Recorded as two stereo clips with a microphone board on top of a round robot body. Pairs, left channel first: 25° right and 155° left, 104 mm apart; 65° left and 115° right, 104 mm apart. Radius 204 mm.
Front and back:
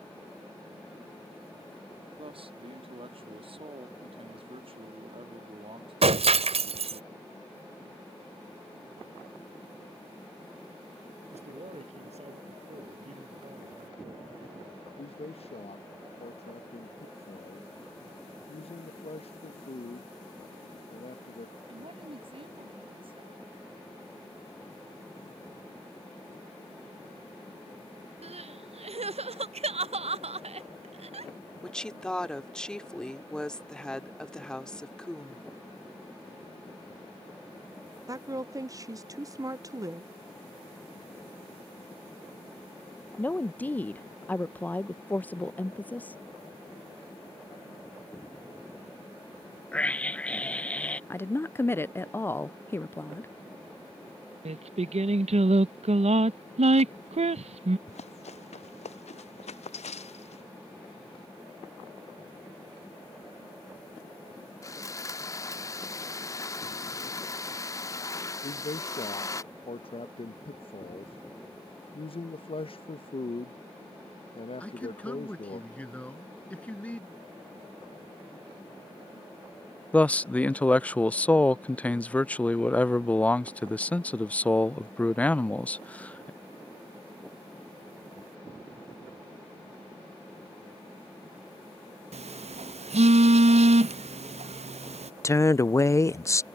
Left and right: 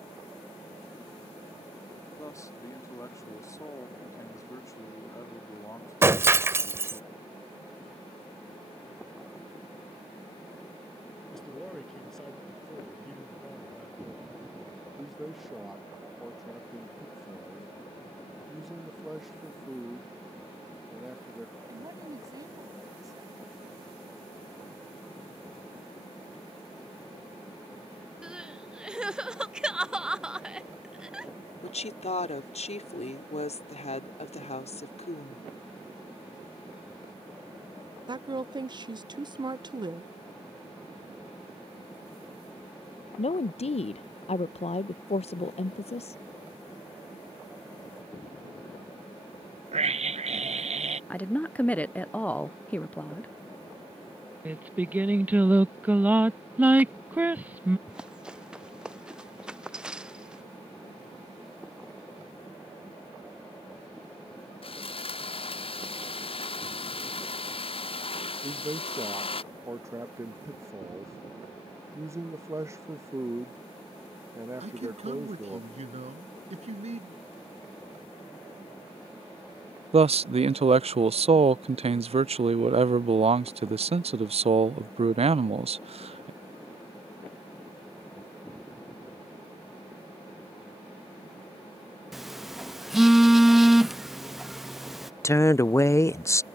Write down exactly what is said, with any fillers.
Thus, the intellectual soul contains virtually whatever belongs to the intellectual soul. Mister Warrington decided to prefer the human body. He's very sharp, attracting pitfalls, using the flesh for food, and after the... And what an example of this? Oh, God! What she thought of chiefly was the head of the House of Coon. That girl thinks she's too smart to live. No, indeed, I replied with forcible emphasis. I did not commit it at all, he replied. It's beginning to look a lot like Christmas. Is they shot or trapped in pitfalls, using the flesh for food, and after their closed door, you know, if you need. Thus, the intellectual soul contains virtually whatever belongs to the sensitive soul of brute animals. Turned away and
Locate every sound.
2.2 s a man speaking: 130° left
6.0 s breaking glass: straight behind
11.3 s a man speaking: 155° left
15.0 s a man speaking: 25° right
21.7 s a woman speaking: 170° right
28.2 s crying: 165° left
31.6 s a woman speaking: 60° left
38.1 s a woman speaking: 150° right
43.2 s a woman speaking: 50° left
49.7 s a scream: 100° right
51.1 s a woman speaking: 10° left
54.5 s singing: 170° left
57.9 s running footsteps: 30° right
64.6 s sawing: 35° left
68.4 s a man speaking: 50° right
74.6 s a man speaking: 100° right
79.9 s a man speaking: 100° right
92.1 s a phone buzzing: 160° left
95.2 s a woman speaking: 20° left